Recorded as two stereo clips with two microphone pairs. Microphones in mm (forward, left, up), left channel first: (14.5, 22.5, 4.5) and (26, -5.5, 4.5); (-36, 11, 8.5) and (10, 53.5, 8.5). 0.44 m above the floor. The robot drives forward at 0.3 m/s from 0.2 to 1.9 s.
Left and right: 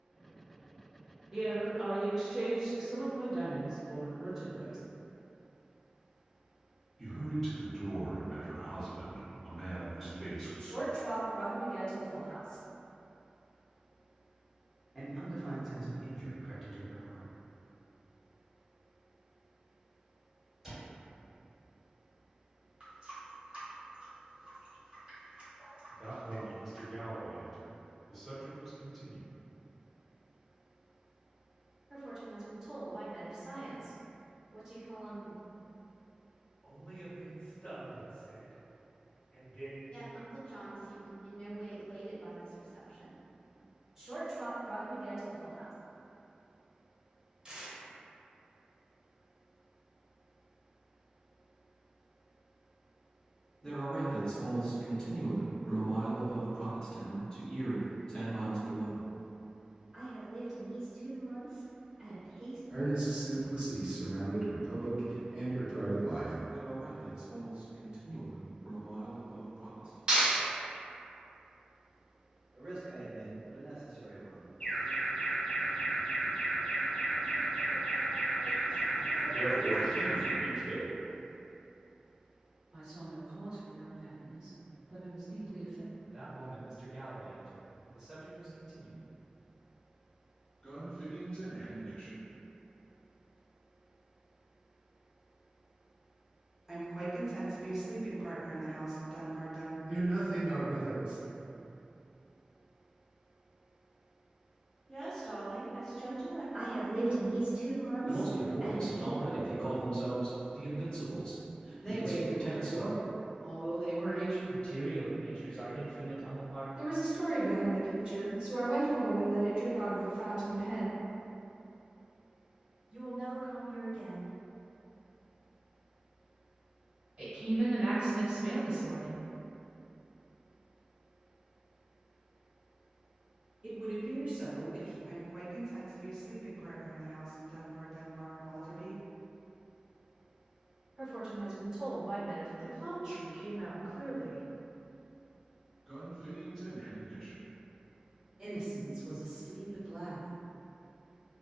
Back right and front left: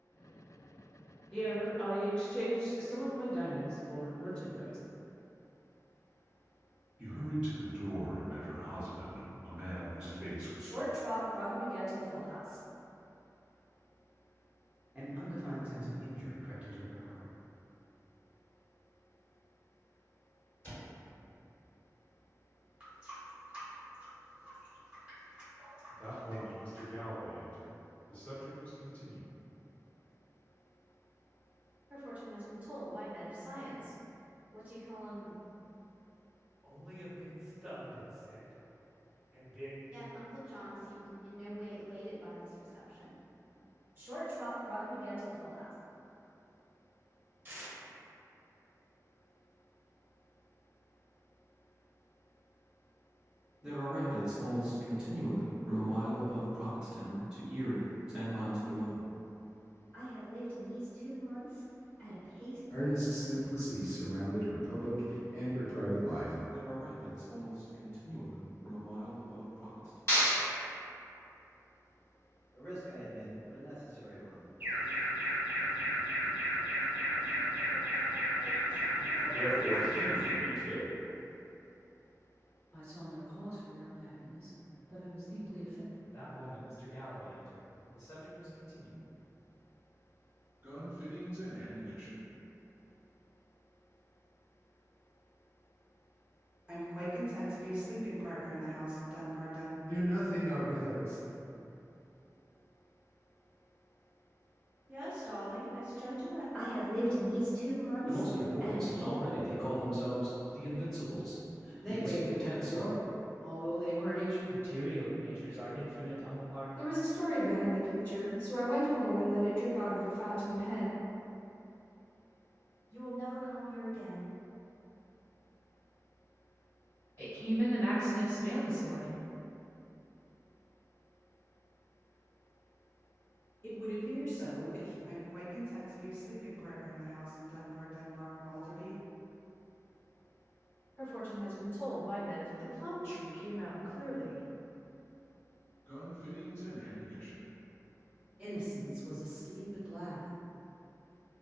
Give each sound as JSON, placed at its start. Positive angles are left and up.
{"t": 1.3, "sound": "a woman speaking", "azimuth_deg": -70, "distance_m": 0.8}
{"t": 7.0, "sound": "a man speaking", "azimuth_deg": 30, "distance_m": 0.7}
{"t": 10.6, "sound": "a woman speaking", "azimuth_deg": 115, "distance_m": 1.2}
{"t": 14.9, "sound": "a man speaking", "azimuth_deg": 20, "distance_m": 0.8}
{"t": 20.6, "sound": "a cupboard door", "azimuth_deg": -135, "distance_m": 1.6}
{"t": 22.8, "sound": "a running tap", "azimuth_deg": -25, "distance_m": 1.2}
{"t": 25.9, "sound": "a man speaking", "azimuth_deg": -165, "distance_m": 0.8}
{"t": 31.9, "sound": "a woman speaking", "azimuth_deg": -10, "distance_m": 0.9}
{"t": 36.6, "sound": "a man speaking", "azimuth_deg": 120, "distance_m": 1.2}
{"t": 39.9, "sound": "a woman speaking", "azimuth_deg": 100, "distance_m": 1.0}
{"t": 44.0, "sound": "a woman speaking", "azimuth_deg": 5, "distance_m": 1.0}
{"t": 47.5, "sound": "tearing paper", "azimuth_deg": -10, "distance_m": 0.6}
{"t": 53.6, "sound": "a man speaking", "azimuth_deg": 105, "distance_m": 0.8}
{"t": 59.9, "sound": "a woman speaking", "azimuth_deg": -130, "distance_m": 1.3}
{"t": 62.7, "sound": "a man speaking", "azimuth_deg": -115, "distance_m": 1.5}
{"t": 66.5, "sound": "a man speaking", "azimuth_deg": -105, "distance_m": 1.8}
{"t": 70.1, "sound": "a clap", "azimuth_deg": -115, "distance_m": 1.7}
{"t": 72.5, "sound": "a man speaking", "azimuth_deg": -110, "distance_m": 1.6}
{"t": 74.6, "sound": "an alarm", "azimuth_deg": 95, "distance_m": 1.0}
{"t": 79.3, "sound": "a man speaking", "azimuth_deg": -40, "distance_m": 0.7}
{"t": 82.7, "sound": "a woman speaking", "azimuth_deg": -100, "distance_m": 1.5}
{"t": 86.0, "sound": "a man speaking", "azimuth_deg": -140, "distance_m": 1.2}
{"t": 90.6, "sound": "a man speaking", "azimuth_deg": 65, "distance_m": 0.9}
{"t": 96.7, "sound": "a woman speaking", "azimuth_deg": 0, "distance_m": 0.8}
{"t": 99.9, "sound": "a man speaking", "azimuth_deg": -100, "distance_m": 1.9}
{"t": 104.9, "sound": "a woman speaking", "azimuth_deg": 30, "distance_m": 0.7}
{"t": 106.5, "sound": "a woman speaking", "azimuth_deg": -75, "distance_m": 1.2}
{"t": 108.0, "sound": "a man speaking", "azimuth_deg": 145, "distance_m": 1.1}
{"t": 111.8, "sound": "a man speaking", "azimuth_deg": 150, "distance_m": 0.8}
{"t": 114.5, "sound": "a man speaking", "azimuth_deg": 80, "distance_m": 1.3}
{"t": 116.8, "sound": "a woman speaking", "azimuth_deg": -100, "distance_m": 1.9}
{"t": 122.9, "sound": "a woman speaking", "azimuth_deg": -110, "distance_m": 1.9}
{"t": 127.2, "sound": "a woman speaking", "azimuth_deg": -110, "distance_m": 1.6}
{"t": 133.6, "sound": "a woman speaking", "azimuth_deg": -85, "distance_m": 1.5}
{"t": 135.1, "sound": "a woman speaking", "azimuth_deg": 45, "distance_m": 1.3}
{"t": 141.0, "sound": "a woman speaking", "azimuth_deg": -110, "distance_m": 0.8}
{"t": 142.6, "sound": "a woman speaking", "azimuth_deg": -130, "distance_m": 1.3}
{"t": 145.8, "sound": "a man speaking", "azimuth_deg": -145, "distance_m": 1.5}
{"t": 148.4, "sound": "a woman speaking", "azimuth_deg": -20, "distance_m": 1.3}